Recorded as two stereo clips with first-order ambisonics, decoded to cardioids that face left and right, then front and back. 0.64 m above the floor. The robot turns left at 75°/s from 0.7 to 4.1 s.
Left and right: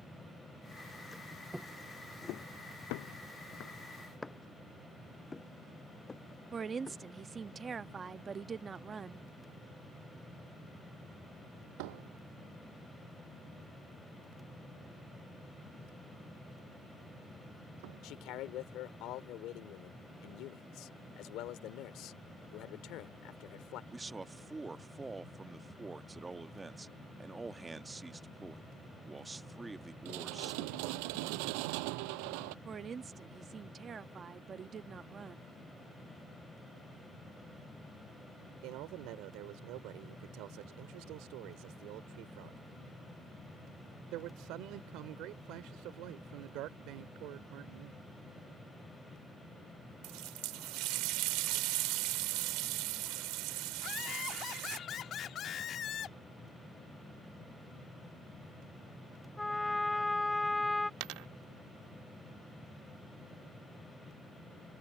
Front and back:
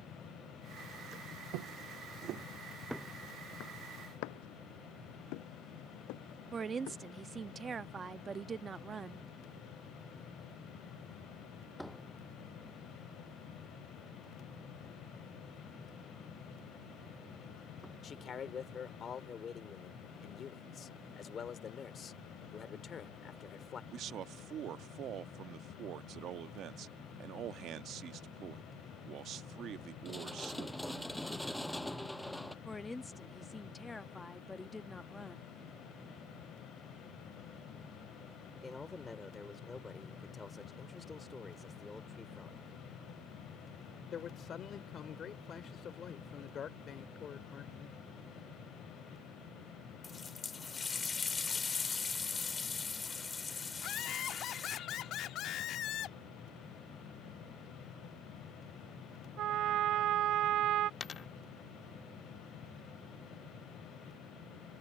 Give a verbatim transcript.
For an instant, he seemed terrified, but he did not run. She carried with her all her waiting women and eunuchs, as well as the nurse, who had returned after her flight. We saw four fall from the thwarts at all events, and all hands ceased pulling, whilst three of the oars slipped. For an instant, he seemed terrified, but he did not run. In all the meadow, there was nobody who could tell such interesting stories as the old tree frog. There would suddenly come great flashes of light from the dark bank toward Martin.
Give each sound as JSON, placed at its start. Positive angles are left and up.
{"t": 1.5, "sound": "footsteps", "azimuth_deg": -175}
{"t": 6.5, "sound": "a woman speaking", "azimuth_deg": -140}
{"t": 11.8, "sound": "a door slam", "azimuth_deg": -90}
{"t": 18.0, "sound": "a man speaking", "azimuth_deg": 60}
{"t": 23.9, "sound": "a man speaking", "azimuth_deg": -165}
{"t": 30.1, "sound": "dishes clattering", "azimuth_deg": -90}
{"t": 32.6, "sound": "a woman speaking", "azimuth_deg": -65}
{"t": 38.6, "sound": "a man speaking", "azimuth_deg": -75}
{"t": 44.1, "sound": "a man speaking", "azimuth_deg": -60}
{"t": 50.0, "sound": "a running tap", "azimuth_deg": -70}
{"t": 53.8, "sound": "laughter", "azimuth_deg": 40}
{"t": 59.4, "sound": "a trumpet", "azimuth_deg": 170}
{"t": 61.0, "sound": "a dropped coin", "azimuth_deg": -70}